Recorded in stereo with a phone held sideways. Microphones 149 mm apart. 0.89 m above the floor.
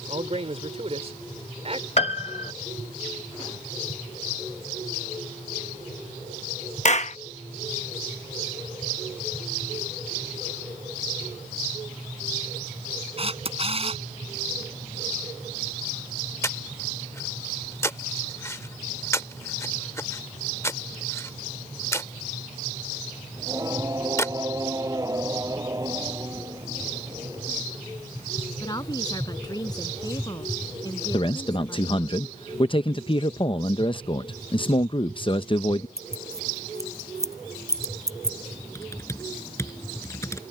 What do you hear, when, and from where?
0.1 s a man speaking: 45° right (ahead or behind)
2.0 s a piano: 50° left (ahead or behind)
6.8 s a clap: 50° left (ahead or behind)
13.2 s a camera shutter: 40° right (ahead or behind)
16.4 s breathing: 20° left (ahead or behind)
23.4 s singing: 25° right (ahead or behind)
28.6 s a woman speaking: 25° left (ahead or behind)
31.1 s a man speaking: 35° left (ahead or behind)
36.0 s keys jangling: 20° right (ahead or behind)
38.8 s typing on a keyboard: 20° left (ahead or behind)